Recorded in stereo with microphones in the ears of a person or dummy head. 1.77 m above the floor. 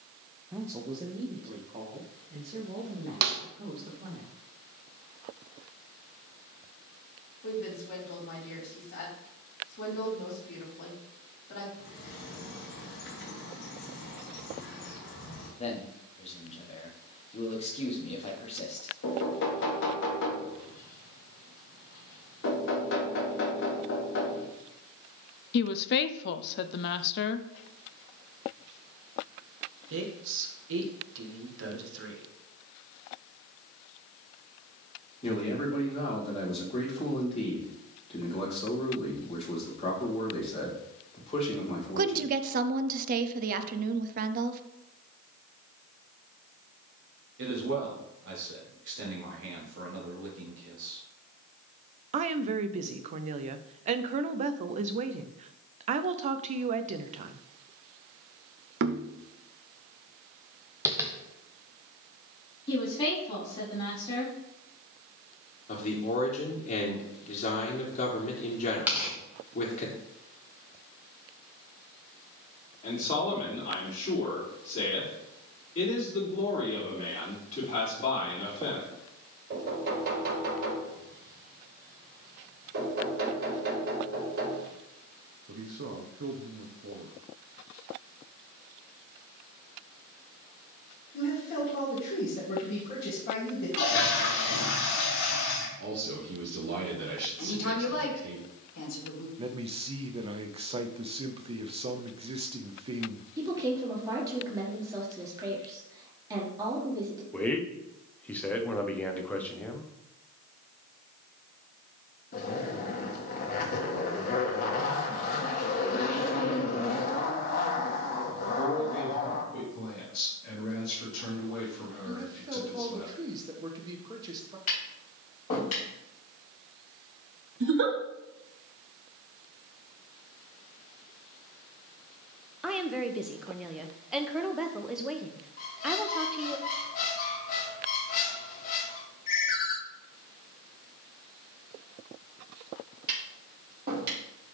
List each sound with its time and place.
0.5 s a man speaking: 5° right (ahead or behind), 0.7 m; by 4.2 s 40° right (ahead or behind), 3.5 m
3.2 s a snare drum: 55° right (ahead or behind), 1.0 m
7.4 s a woman speaking: 50° left (ahead or behind), 4.5 m
11.8 s a bird: 50° left (ahead or behind), 3.5 m
15.6 s a man speaking: 25° left (ahead or behind), 1.4 m
19.0 s knocking: 65° left (ahead or behind), 2.5 m
25.5 s a woman speaking: 65° left (ahead or behind), 0.5 m
29.9 s a woman speaking: 65° right (ahead or behind), 1.6 m
35.2 s a man speaking: 25° left (ahead or behind), 2.5 m
42.0 s a woman speaking: 45° right (ahead or behind), 0.7 m
47.4 s a man speaking: 65° right (ahead or behind), 1.5 m
52.1 s a woman speaking: 40° right (ahead or behind), 0.6 m
58.8 s knocking: 60° right (ahead or behind), 0.7 m
60.9 s tapping: 20° right (ahead or behind), 1.0 m
62.7 s a woman speaking: 25° left (ahead or behind), 4 m
65.7 s a man speaking: 50° left (ahead or behind), 1.5 m
68.9 s tearing paper: 10° right (ahead or behind), 1.8 m
72.8 s a man speaking: 35° left (ahead or behind), 4 m
79.5 s knocking: 50° right (ahead or behind), 4.5 m
85.5 s a man speaking: 60° right (ahead or behind), 1.0 m
91.1 s a man speaking: 35° left (ahead or behind), 2.5 m
93.8 s a toilet flushing: 60° left (ahead or behind), 2 m
95.8 s a man speaking: 55° right (ahead or behind), 1.8 m
97.4 s a woman speaking: 70° left (ahead or behind), 3 m
99.4 s a man speaking: 35° right (ahead or behind), 0.7 m
103.4 s a woman speaking: 15° right (ahead or behind), 1.7 m
107.3 s a man speaking: centre (ahead or behind), 1.0 m
112.3 s a zipper: 55° left (ahead or behind), 1.3 m
118.4 s a man speaking: 70° left (ahead or behind), 4.5 m
122.0 s a man speaking: 15° right (ahead or behind), 1.5 m
124.7 s tapping: 35° left (ahead or behind), 4 m
127.6 s a giggle: 65° right (ahead or behind), 1.4 m
132.6 s a woman speaking: centre (ahead or behind), 1.0 m
135.6 s a squeak: 50° left (ahead or behind), 1.3 m
139.3 s a ringtone: 45° left (ahead or behind), 1.4 m
143.1 s tapping: 45° right (ahead or behind), 3.5 m